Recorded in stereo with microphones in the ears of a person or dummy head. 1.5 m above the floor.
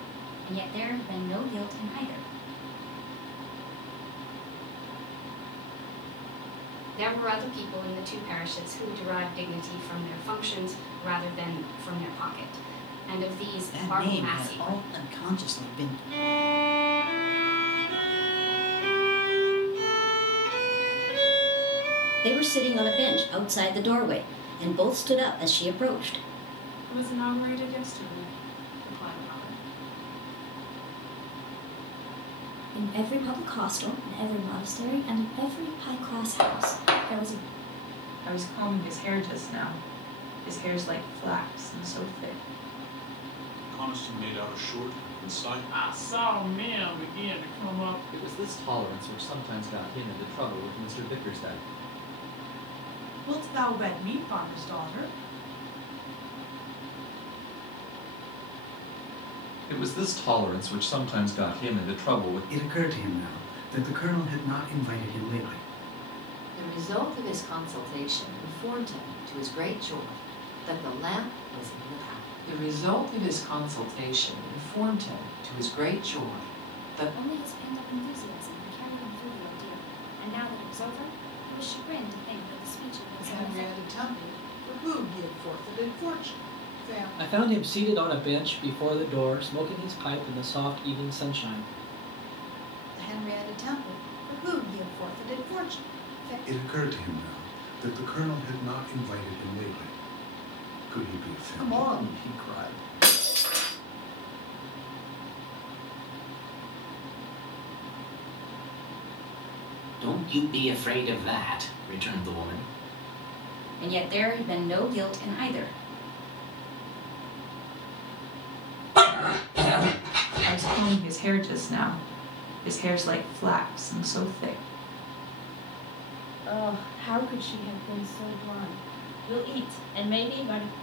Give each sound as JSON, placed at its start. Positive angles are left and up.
{"t": 0.4, "sound": "a woman speaking", "side_deg": -55, "distance_m": 0.8}
{"t": 7.0, "sound": "a woman speaking", "side_deg": -45, "distance_m": 1.4}
{"t": 13.7, "sound": "a man speaking", "side_deg": 50, "distance_m": 0.6}
{"t": 16.1, "sound": "a violin", "side_deg": -65, "distance_m": 0.7}
{"t": 22.2, "sound": "a woman speaking", "side_deg": -35, "distance_m": 0.7}
{"t": 26.9, "sound": "a woman speaking", "side_deg": 65, "distance_m": 0.8}
{"t": 32.7, "sound": "a woman speaking", "side_deg": -30, "distance_m": 0.9}
{"t": 36.4, "sound": "knocking", "side_deg": 65, "distance_m": 0.7}
{"t": 38.2, "sound": "a woman speaking", "side_deg": -35, "distance_m": 1.5}
{"t": 43.7, "sound": "a man speaking", "side_deg": -40, "distance_m": 1.1}
{"t": 45.7, "sound": "a woman speaking", "side_deg": -55, "distance_m": 1.1}
{"t": 48.1, "sound": "a man speaking", "side_deg": -35, "distance_m": 0.5}
{"t": 53.3, "sound": "a woman speaking", "side_deg": -60, "distance_m": 0.9}
{"t": 59.7, "sound": "a man speaking", "side_deg": 50, "distance_m": 0.9}
{"t": 62.5, "sound": "a man speaking", "side_deg": -75, "distance_m": 1.5}
{"t": 66.6, "sound": "a woman speaking", "side_deg": -20, "distance_m": 1.2}
{"t": 72.5, "sound": "a woman speaking", "side_deg": -60, "distance_m": 1.4}
{"t": 77.2, "sound": "a woman speaking", "side_deg": 65, "distance_m": 0.8}
{"t": 83.2, "sound": "a woman speaking", "side_deg": -15, "distance_m": 1.6}
{"t": 87.2, "sound": "a man speaking", "side_deg": -25, "distance_m": 0.7}
{"t": 93.0, "sound": "a woman speaking", "side_deg": -50, "distance_m": 0.9}
{"t": 96.5, "sound": "a man speaking", "side_deg": -55, "distance_m": 1.3}
{"t": 101.6, "sound": "a man speaking", "side_deg": 85, "distance_m": 0.6}
{"t": 103.0, "sound": "breaking glass", "side_deg": -20, "distance_m": 0.9}
{"t": 110.0, "sound": "a man speaking", "side_deg": -25, "distance_m": 1.2}
{"t": 113.8, "sound": "a woman speaking", "side_deg": -55, "distance_m": 1.4}
{"t": 119.0, "sound": "a dog barking", "side_deg": -40, "distance_m": 1.7}
{"t": 120.5, "sound": "a woman speaking", "side_deg": -60, "distance_m": 0.9}
{"t": 126.5, "sound": "a woman speaking", "side_deg": 35, "distance_m": 0.7}
{"t": 129.3, "sound": "a woman speaking", "side_deg": 45, "distance_m": 0.9}